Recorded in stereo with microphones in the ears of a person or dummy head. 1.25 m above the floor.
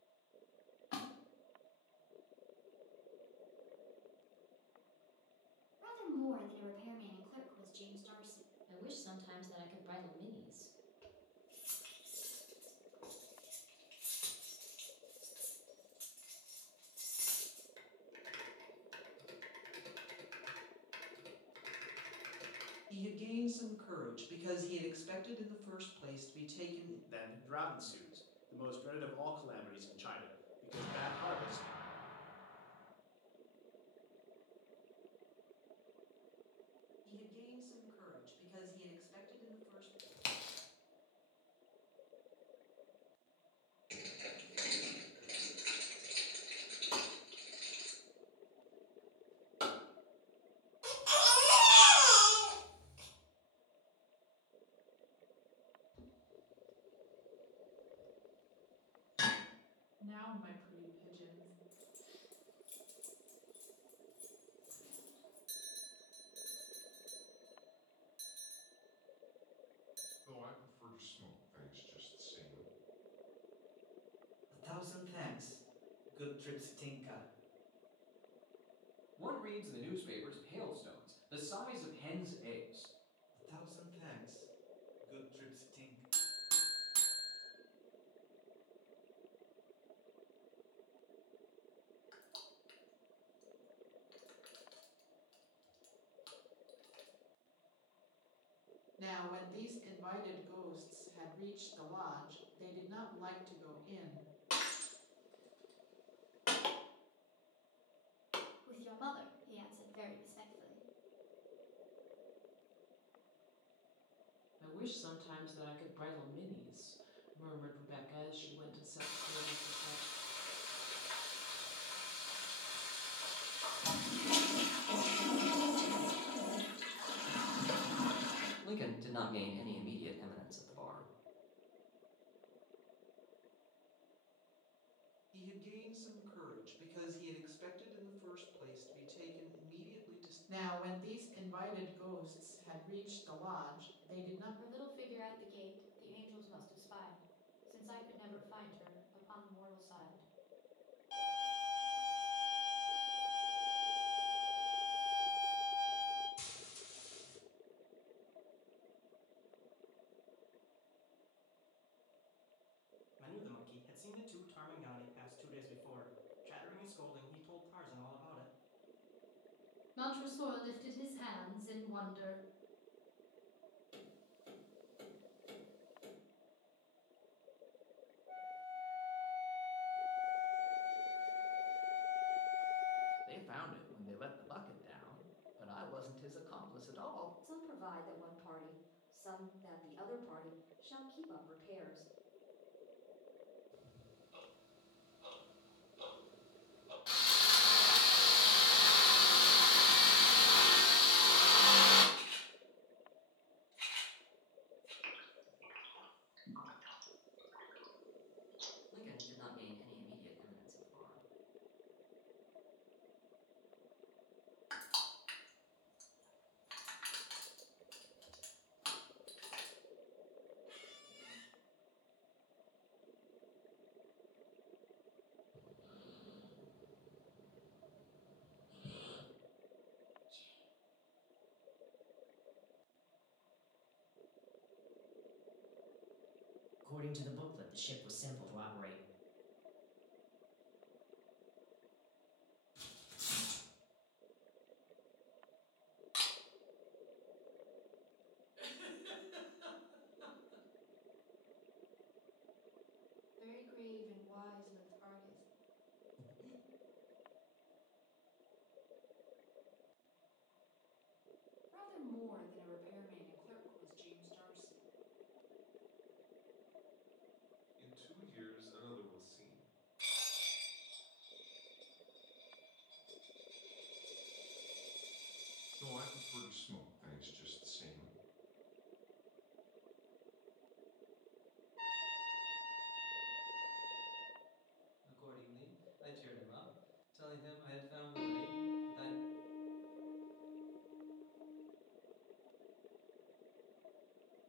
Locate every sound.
0.9 s a splash: 65° left (ahead or behind), 0.7 m
5.8 s a woman speaking: 85° right, 1.4 m
8.7 s a woman speaking: 30° right (ahead or behind), 0.6 m
11.0 s keys jangling: 5° left (ahead or behind), 1.0 m
17.8 s typing on a keyboard: 15° right (ahead or behind), 0.5 m
22.9 s a woman speaking: 35° right (ahead or behind), 0.8 m
27.1 s a man speaking: 75° left (ahead or behind), 0.8 m
30.7 s an explosion: 70° left (ahead or behind), 1.3 m
37.0 s a woman speaking: centre (ahead or behind), 1.3 m
40.0 s a crack: 65° left (ahead or behind), 0.6 m
43.9 s crushing: 35° right (ahead or behind), 0.9 m
46.9 s chopping: 50° right (ahead or behind), 1.0 m
50.8 s a baby crying: 10° right (ahead or behind), 1.4 m
55.9 s knocking: 30° left (ahead or behind), 0.5 m
60.0 s a woman speaking: 80° right, 0.7 m
61.7 s keys jangling: 25° left (ahead or behind), 0.6 m
65.5 s a bell: 55° right (ahead or behind), 0.7 m
70.2 s a man speaking: 5° right (ahead or behind), 1.3 m
74.5 s a man speaking: 10° right (ahead or behind), 1.4 m
79.2 s a man speaking: 5° right (ahead or behind), 1.4 m
83.3 s a man speaking: 25° right (ahead or behind), 0.9 m
86.1 s a buzzer: 85° right, 0.6 m
92.1 s crushing: 35° left (ahead or behind), 0.7 m
99.0 s a woman speaking: 60° right (ahead or behind), 1.0 m
104.5 s breaking glass: 40° left (ahead or behind), 0.9 m
106.6 s chopping: 15° left (ahead or behind), 0.6 m
108.7 s a woman speaking: 50° left (ahead or behind), 0.6 m
114.6 s a woman speaking: 35° left (ahead or behind), 0.9 m
119.0 s frying: 45° left (ahead or behind), 1.3 m
123.8 s a toilet flushing: 35° left (ahead or behind), 0.7 m
128.6 s a man speaking: 25° left (ahead or behind), 0.7 m
135.3 s a woman speaking: 35° right (ahead or behind), 0.9 m
140.5 s a woman speaking: 65° right (ahead or behind), 1.0 m
144.6 s a woman speaking: 15° left (ahead or behind), 0.9 m
151.1 s a violin: 45° left (ahead or behind), 0.7 m
156.4 s frying: 45° left (ahead or behind), 0.5 m
163.2 s a man speaking: 35° left (ahead or behind), 0.8 m
170.0 s a woman speaking: 45° left (ahead or behind), 0.7 m
173.9 s tapping: 15° right (ahead or behind), 1.3 m
178.3 s a flute: 60° right (ahead or behind), 1.0 m
183.3 s a man speaking: 10° left (ahead or behind), 0.6 m
187.4 s a woman speaking: 10° left (ahead or behind), 0.9 m
193.7 s ticking: 40° right (ahead or behind), 0.8 m
197.1 s sawing: 30° left (ahead or behind), 0.6 m
202.2 s a camera shutter: 5° left (ahead or behind), 1.6 m
205.0 s a gasp: 75° right (ahead or behind), 1.1 m
208.9 s a man speaking: 50° left (ahead or behind), 1.0 m
214.7 s crushing: 5° left (ahead or behind), 1.0 m
220.7 s a squeak: 5° right (ahead or behind), 0.5 m
225.5 s breathing: 55° left (ahead or behind), 1.5 m
230.3 s whispering: 50° right (ahead or behind), 0.7 m
236.8 s a man speaking: 25° right (ahead or behind), 0.7 m
242.8 s tearing paper: 25° left (ahead or behind), 0.9 m
246.1 s a camera shutter: 25° left (ahead or behind), 0.6 m
248.6 s a giggle: 25° right (ahead or behind), 1.1 m
253.4 s a woman speaking: 65° left (ahead or behind), 1.1 m
256.2 s breathing: 5° right (ahead or behind), 0.6 m
261.7 s a woman speaking: 20° right (ahead or behind), 0.7 m
267.8 s a man speaking: 5° right (ahead or behind), 1.0 m
270.0 s a dropped coin: 25° right (ahead or behind), 1.0 m
275.8 s a man speaking: centre (ahead or behind), 0.6 m
281.8 s a trumpet: 20° right (ahead or behind), 0.9 m
285.0 s a man speaking: 70° left (ahead or behind), 1.3 m
288.1 s a piano: 25° left (ahead or behind), 0.6 m